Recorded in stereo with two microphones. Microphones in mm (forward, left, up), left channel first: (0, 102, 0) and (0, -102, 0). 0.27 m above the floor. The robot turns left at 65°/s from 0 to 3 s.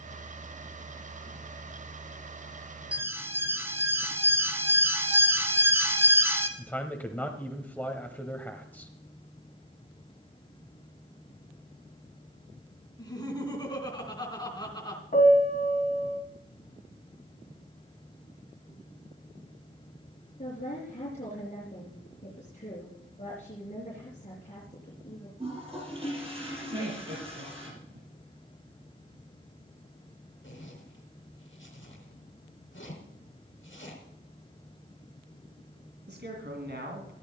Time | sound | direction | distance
2.9 | an alarm | 5° right (ahead or behind) | 1.4 m
6.6 | a man speaking | 10° left (ahead or behind) | 1.0 m
13.0 | laughter | 20° left (ahead or behind) | 3.5 m
15.1 | a piano | 40° left (ahead or behind) | 1.9 m
20.4 | a woman speaking | 35° left (ahead or behind) | 4.5 m
25.4 | a toilet flushing | 25° right (ahead or behind) | 5.5 m
26.7 | laughter | 60° right (ahead or behind) | 4 m
30.4 | a zipper | 65° left (ahead or behind) | 3.5 m
36.1 | a man speaking | 55° right (ahead or behind) | 3 m